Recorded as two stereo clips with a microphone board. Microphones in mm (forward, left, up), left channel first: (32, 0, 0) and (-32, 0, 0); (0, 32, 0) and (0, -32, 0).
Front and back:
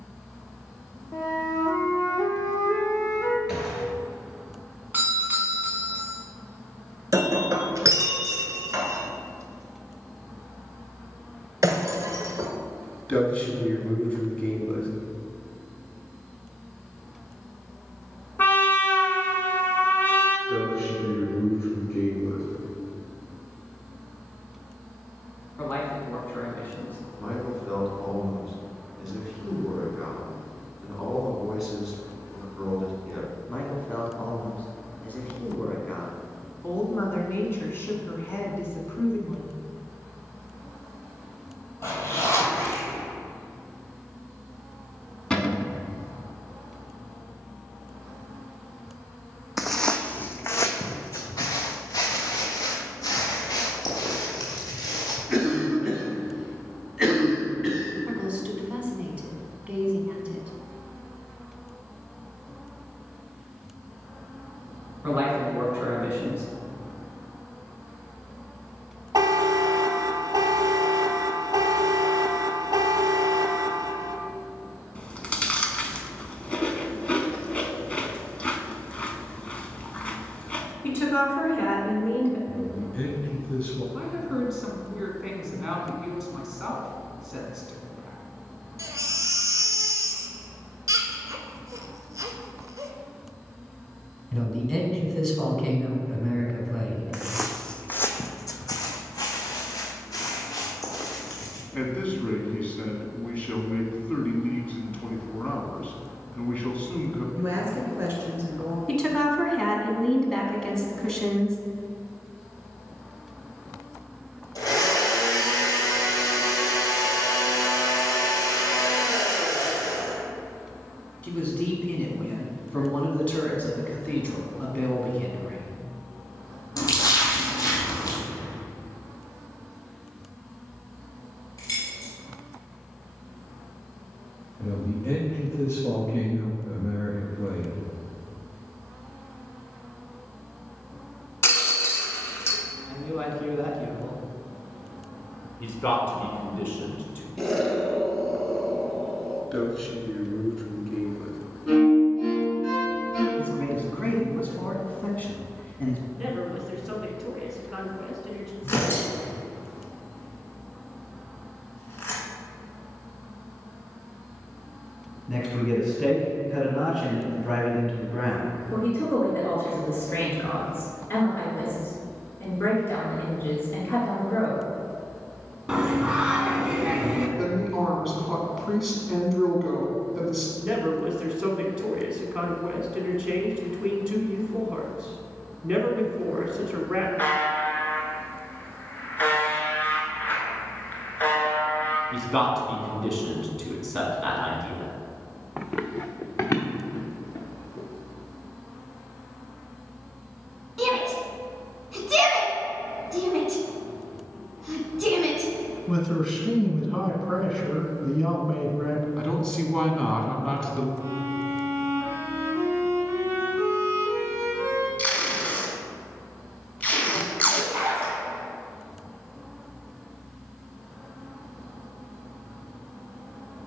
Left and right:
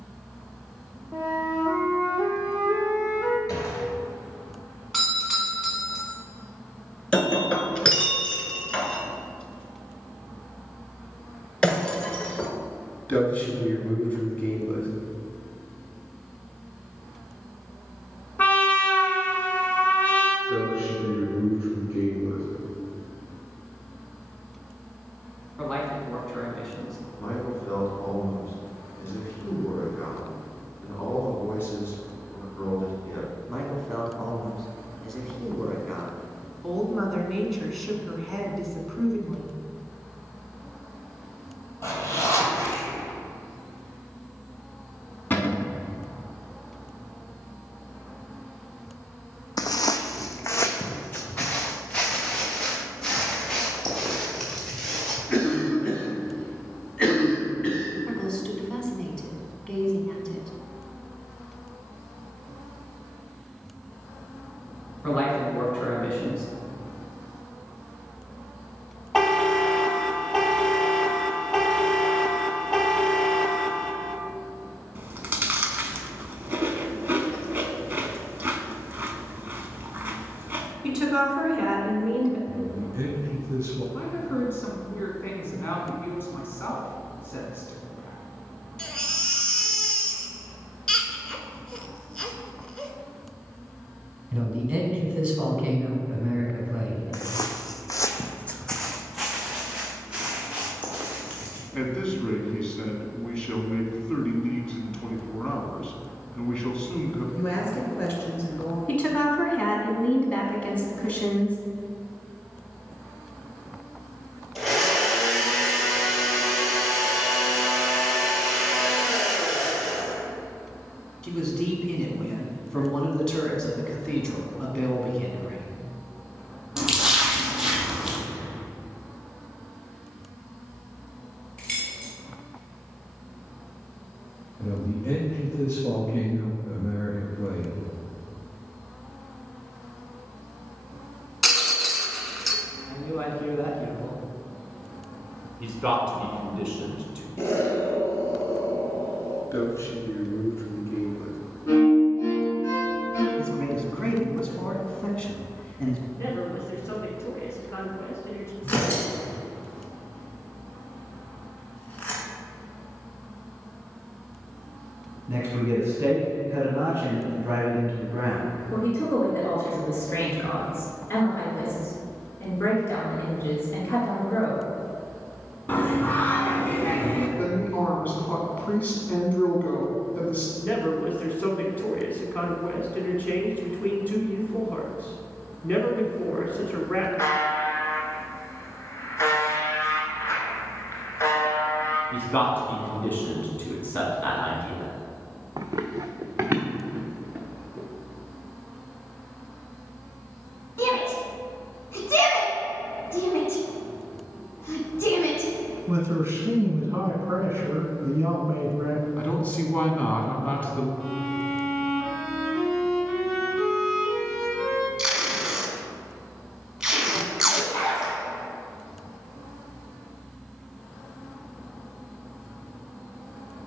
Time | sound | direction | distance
1.1 | a flute | 20° right | 1.5 m
3.5 | a gunshot | 100° left | 1.9 m
4.9 | a doorbell | 165° left | 1.7 m
7.1 | breaking glass | 165° left | 0.8 m
13.1 | a man speaking | 50° left | 1.5 m
18.4 | a trumpet | 40° left | 0.7 m
20.5 | a man speaking | 25° right | 1.6 m
25.6 | a man speaking | 10° left | 1.1 m
27.2 | a man speaking | 100° left | 2 m
33.5 | a man speaking | 15° left | 1.4 m
36.6 | a woman speaking | straight ahead | 1.3 m
41.8 | a zipper | 45° left | 1.9 m
45.3 | a cupboard door | 65° left | 0.8 m
49.6 | footsteps | 95° left | 0.5 m
55.3 | a cough | 120° left | 1.1 m
58.1 | a woman speaking | 145° left | 1.1 m
65.0 | a man speaking | 135° left | 1.9 m
69.1 | a buzzer | 170° left | 0.5 m
75.0 | chewing | 55° right | 0.5 m
80.8 | a woman speaking | 20° right | 1.8 m
82.5 | a man speaking | 60° right | 1.9 m
83.9 | a woman speaking | 100° left | 1.4 m
88.8 | a baby crying | 165° left | 0.8 m
94.3 | a man speaking | 70° right | 1.2 m
97.1 | footsteps | 100° left | 0.8 m
101.7 | a man speaking | 35° left | 1.1 m
107.3 | a woman speaking | 135° left | 1.8 m
108.9 | a woman speaking | 65° left | 1.1 m
114.5 | a blender | straight ahead | 1.8 m
121.2 | a man speaking | 30° left | 1.2 m
126.8 | a splash | 10° right | 1.3 m
131.6 | keys jangling | 15° left | 1.9 m
134.6 | a man speaking | 35° left | 1.7 m
141.4 | a rattle | straight ahead | 0.9 m
142.9 | a man speaking | 70° left | 1.1 m
145.6 | a man speaking | 25° right | 1.8 m
147.4 | an explosion | 85° left | 1.0 m
149.5 | a man speaking | 85° left | 1.4 m
151.7 | a violin | 85° left | 2.0 m
153.4 | a man speaking | 35° left | 1.1 m
156.2 | a man speaking | 95° left | 1.5 m
158.6 | tearing paper | 35° left | 1.7 m
165.3 | a man speaking | 70° right | 1.3 m
168.7 | a woman speaking | 45° left | 2.0 m
175.7 | singing | 115° left | 0.8 m
177.4 | a woman speaking | 90° left | 1.2 m
180.6 | a man speaking | 120° left | 1.3 m
187.2 | a buzzer | 55° left | 1.1 m
192.1 | a man speaking | 90° left | 1.6 m
195.6 | running footsteps | 100° right | 0.6 m
200.8 | a shout | 95° left | 1.5 m
205.9 | a man speaking | 70° right | 1.3 m
209.2 | a man speaking | 65° left | 1.1 m
211.0 | a violin | 170° left | 1.4 m
215.0 | tape being pulled | 25° right | 0.8 m
217.7 | a splash | 125° left | 2 m